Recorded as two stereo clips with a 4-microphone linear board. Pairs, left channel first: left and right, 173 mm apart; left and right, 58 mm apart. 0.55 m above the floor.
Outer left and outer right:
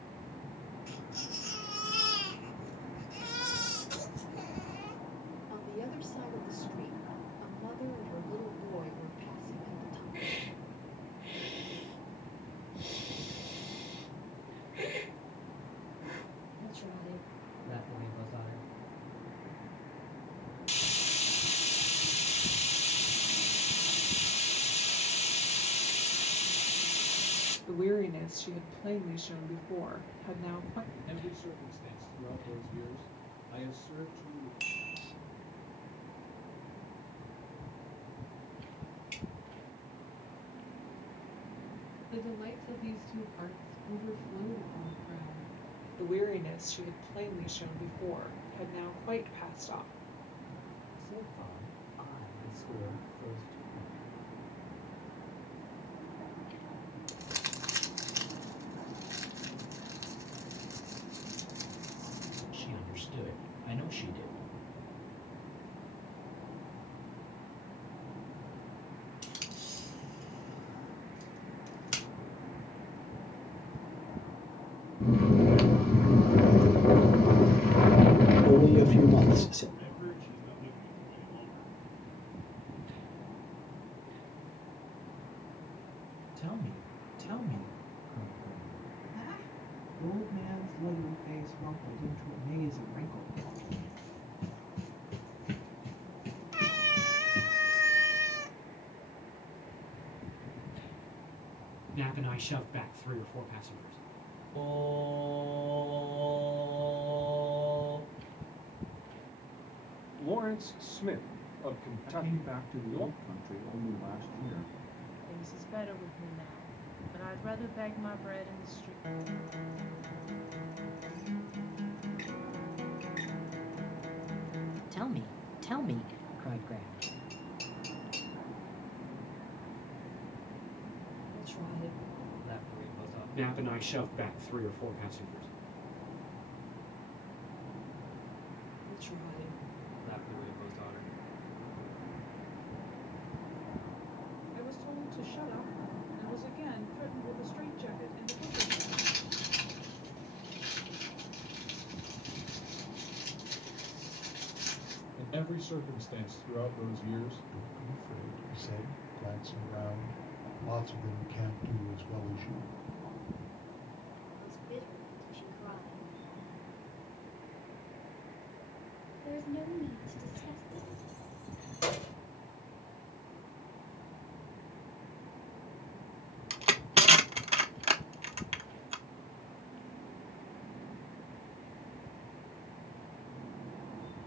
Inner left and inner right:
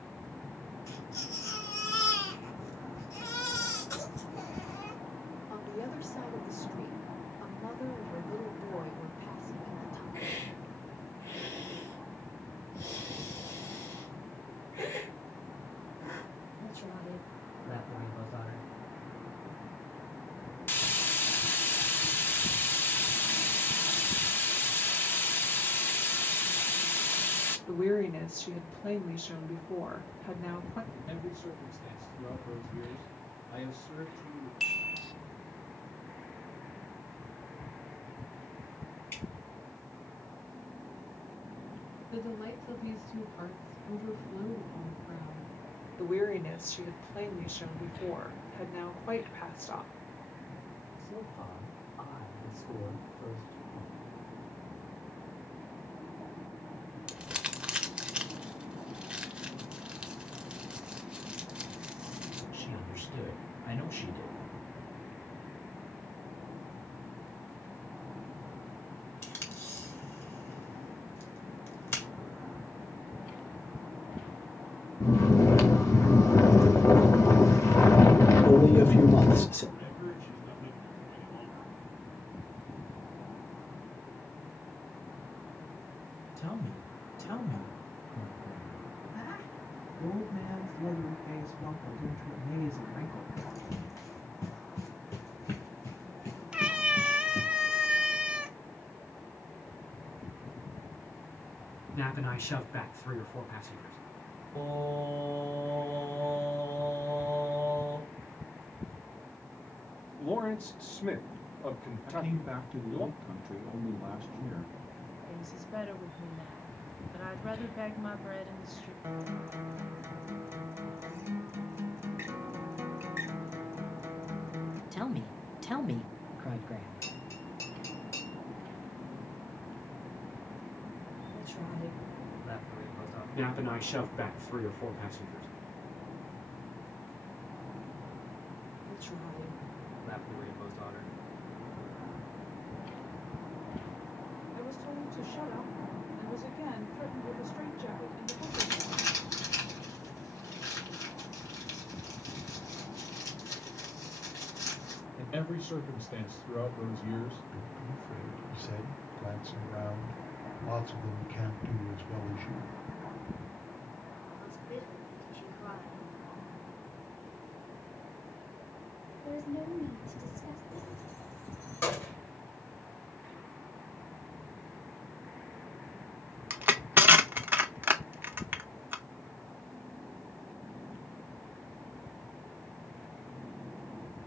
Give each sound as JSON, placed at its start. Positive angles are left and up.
{"t": 0.9, "sound": "a baby crying", "side_deg": 70, "distance_m": 2.0}
{"t": 5.5, "sound": "a woman speaking", "side_deg": 50, "distance_m": 1.3}
{"t": 10.1, "sound": "a hiss", "side_deg": 70, "distance_m": 3.5}
{"t": 16.6, "sound": "a man speaking", "side_deg": 50, "distance_m": 3.0}
{"t": 20.7, "sound": "frying", "side_deg": 40, "distance_m": 0.6}
{"t": 27.7, "sound": "a woman speaking", "side_deg": 30, "distance_m": 1.3}
{"t": 30.9, "sound": "a man speaking", "side_deg": 75, "distance_m": 2.5}
{"t": 34.6, "sound": "a chime", "side_deg": -5, "distance_m": 0.8}
{"t": 39.1, "sound": "dripping", "side_deg": 45, "distance_m": 2.5}
{"t": 42.1, "sound": "a woman speaking", "side_deg": 75, "distance_m": 3.0}
{"t": 46.0, "sound": "a woman speaking", "side_deg": 40, "distance_m": 1.4}
{"t": 51.0, "sound": "a man speaking", "side_deg": 60, "distance_m": 3.5}
{"t": 57.1, "sound": "crumpling", "side_deg": -15, "distance_m": 0.7}
{"t": 62.5, "sound": "a man speaking", "side_deg": 50, "distance_m": 3.0}
{"t": 69.2, "sound": "tape being pulled", "side_deg": 50, "distance_m": 1.6}
{"t": 75.0, "sound": "snoring", "side_deg": 65, "distance_m": 1.0}
{"t": 78.5, "sound": "a man speaking", "side_deg": 45, "distance_m": 1.2}
{"t": 79.8, "sound": "a man speaking", "side_deg": 70, "distance_m": 3.5}
{"t": 86.4, "sound": "a man speaking", "side_deg": 70, "distance_m": 3.0}
{"t": 89.1, "sound": "a woman speaking", "side_deg": 75, "distance_m": 3.0}
{"t": 93.4, "sound": "running footsteps", "side_deg": 75, "distance_m": 1.8}
{"t": 96.5, "sound": "a cat meowing", "side_deg": -20, "distance_m": 0.6}
{"t": 102.0, "sound": "a man speaking", "side_deg": 55, "distance_m": 3.0}
{"t": 104.5, "sound": "singing", "side_deg": 65, "distance_m": 4.0}
{"t": 110.2, "sound": "a man speaking", "side_deg": 25, "distance_m": 0.9}
{"t": 112.1, "sound": "a man speaking", "side_deg": -15, "distance_m": 0.7}
{"t": 115.3, "sound": "a woman speaking", "side_deg": 5, "distance_m": 0.8}
{"t": 119.0, "sound": "a guitar", "side_deg": -50, "distance_m": 0.8}
{"t": 124.9, "sound": "a man speaking", "side_deg": -5, "distance_m": 0.6}
{"t": 127.0, "sound": "a bell", "side_deg": 65, "distance_m": 3.5}
{"t": 131.3, "sound": "a man speaking", "side_deg": 50, "distance_m": 3.0}
{"t": 133.3, "sound": "a man speaking", "side_deg": 60, "distance_m": 2.5}
{"t": 138.8, "sound": "a man speaking", "side_deg": 45, "distance_m": 1.6}
{"t": 144.6, "sound": "a woman speaking", "side_deg": 60, "distance_m": 2.5}
{"t": 148.3, "sound": "crumpling", "side_deg": 70, "distance_m": 2.0}
{"t": 155.2, "sound": "a man speaking", "side_deg": 30, "distance_m": 1.1}
{"t": 157.5, "sound": "a man speaking", "side_deg": 30, "distance_m": 1.3}
{"t": 164.4, "sound": "a woman speaking", "side_deg": 40, "distance_m": 1.7}
{"t": 169.2, "sound": "a woman speaking", "side_deg": 55, "distance_m": 4.0}
{"t": 170.7, "sound": "keys jangling", "side_deg": 45, "distance_m": 1.3}
{"t": 176.5, "sound": "crushing", "side_deg": -40, "distance_m": 0.5}